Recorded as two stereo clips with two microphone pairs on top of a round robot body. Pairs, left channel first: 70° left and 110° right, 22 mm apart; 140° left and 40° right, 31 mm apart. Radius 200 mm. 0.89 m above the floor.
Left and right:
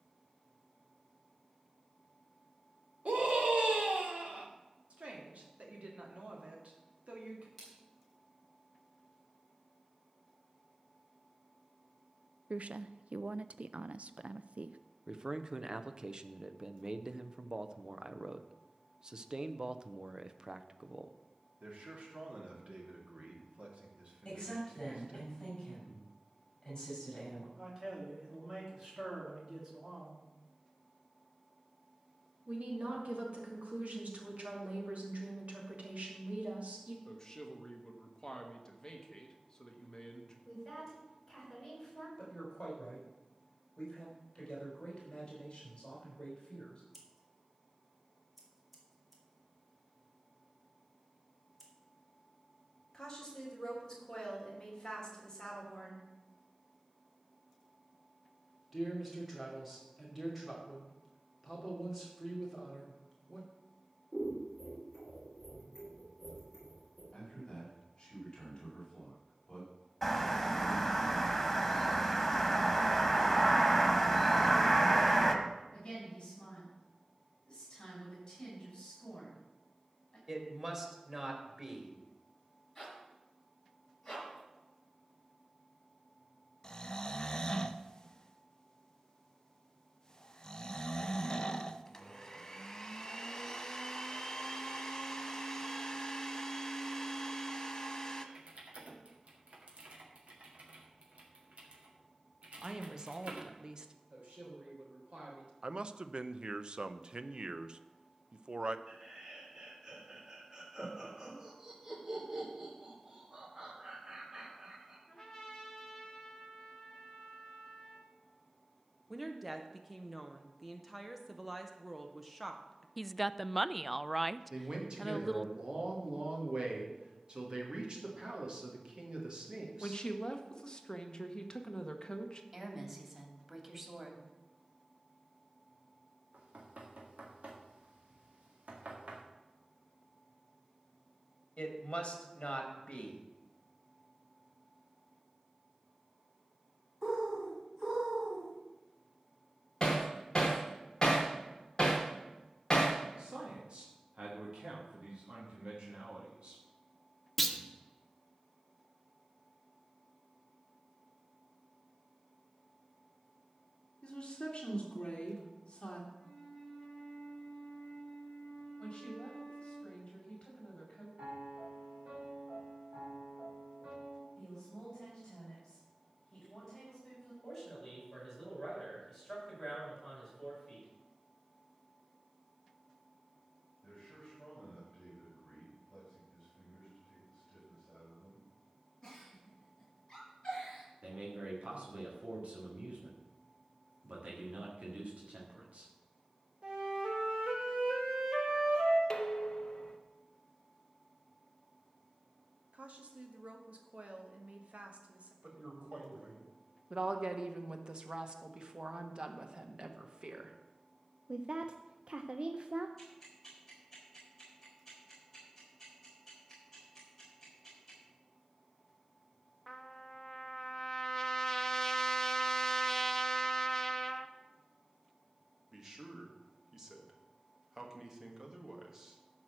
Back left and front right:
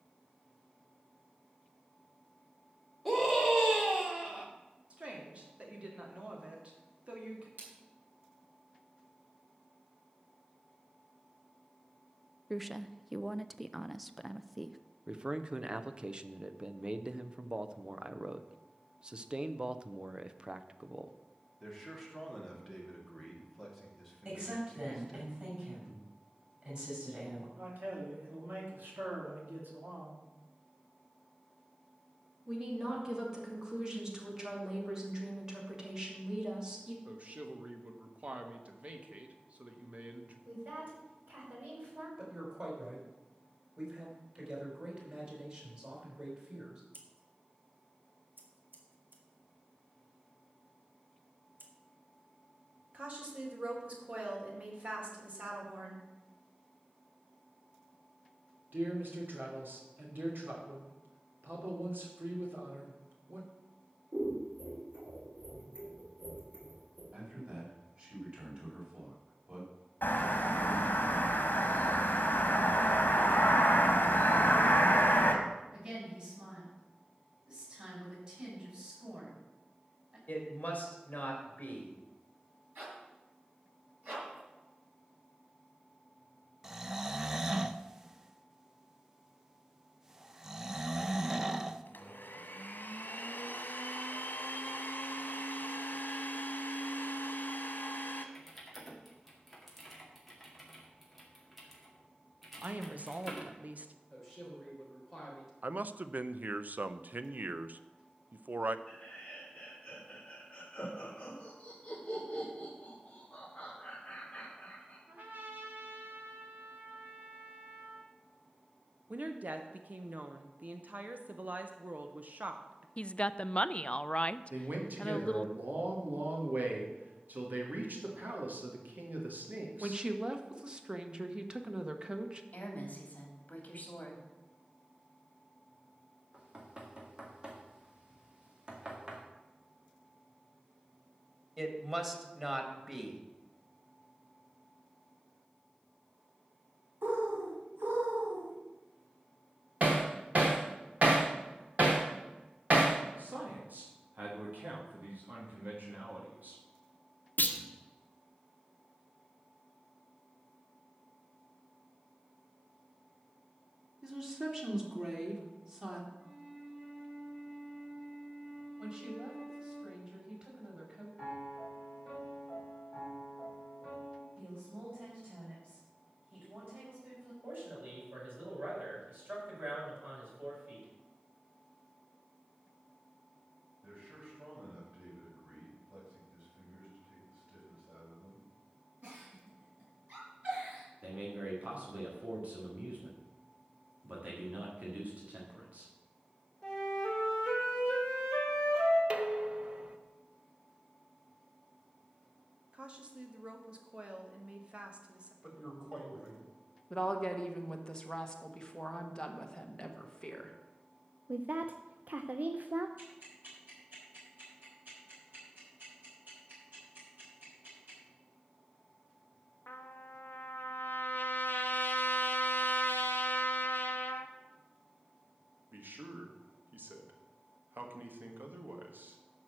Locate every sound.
3.0 s a scream: 130° right, 3 m; by 4.5 s 110° right, 3 m
4.9 s a woman speaking: 90° right, 2.5 m
7.6 s a splash: 25° right, 3.5 m
12.5 s a woman speaking: 130° right, 0.5 m
15.1 s a man speaking: 80° right, 1.0 m
21.6 s a man speaking: 130° right, 3 m
24.2 s a woman speaking: 15° left, 6.5 m
27.6 s a man speaking: 45° right, 3.5 m
32.5 s a woman speaking: 110° right, 3 m
37.0 s a man speaking: 5° left, 1.5 m
40.5 s a woman speaking: 15° right, 4.5 m
42.2 s a man speaking: 15° left, 4.5 m
46.9 s scissors: 25° right, 1.8 m
52.9 s a woman speaking: 5° left, 3 m
58.7 s a man speaking: 25° right, 3 m
64.1 s scissors: 30° right, 3.5 m
67.1 s a man speaking: 5° left, 5 m
70.0 s a bird: 155° left, 1.6 m
75.7 s a woman speaking: 20° left, 6.5 m
80.3 s a woman speaking: 175° right, 3 m
82.8 s a zipper: 15° right, 6.5 m
86.6 s snoring: 35° left, 1.0 m
91.8 s a blender: 140° left, 1.4 m
98.3 s typing on a keyboard: 130° right, 2 m
102.6 s a woman speaking: 60° right, 1.2 m
104.1 s a man speaking: 125° right, 3.5 m
105.6 s a man speaking: 65° right, 0.6 m
108.9 s laughter: 160° right, 3.5 m
115.1 s a trumpet: 10° right, 1.8 m
119.1 s a woman speaking: 20° right, 1.0 m
123.0 s a woman speaking: 150° left, 0.6 m
124.5 s a man speaking: 60° right, 2.5 m
129.8 s a woman speaking: 20° left, 1.4 m
132.5 s a woman speaking: straight behind, 3 m
136.3 s knocking: 100° right, 2 m
141.6 s a woman speaking: 40° left, 2 m
147.0 s a bird: 25° right, 2 m
149.8 s hammering: straight ahead, 0.7 m
153.2 s a man speaking: 65° right, 2 m
157.4 s a clunk: 160° left, 1.2 m
164.0 s a woman speaking: 20° left, 2.5 m
166.1 s a flute: 25° left, 4.5 m
168.8 s a woman speaking: 20° left, 5 m
171.2 s a piano: 120° right, 3 m
174.4 s a woman speaking: 15° right, 5.5 m
177.4 s a man speaking: 20° right, 5.5 m
183.8 s a man speaking: 5° right, 6.5 m
189.0 s a giggle: 5° right, 6 m
191.0 s a man speaking: 80° right, 1.9 m
196.6 s a flute: 145° right, 4 m
199.1 s dishes clattering: 20° left, 0.8 m
202.7 s a woman speaking: 95° right, 1.6 m
205.4 s a man speaking: 110° right, 4 m
206.9 s a woman speaking: 155° right, 1.5 m
211.3 s a woman speaking: 70° right, 0.6 m
213.0 s ticking: 10° right, 4 m
219.7 s a trumpet: 140° left, 0.8 m
225.7 s a man speaking: 40° right, 1.6 m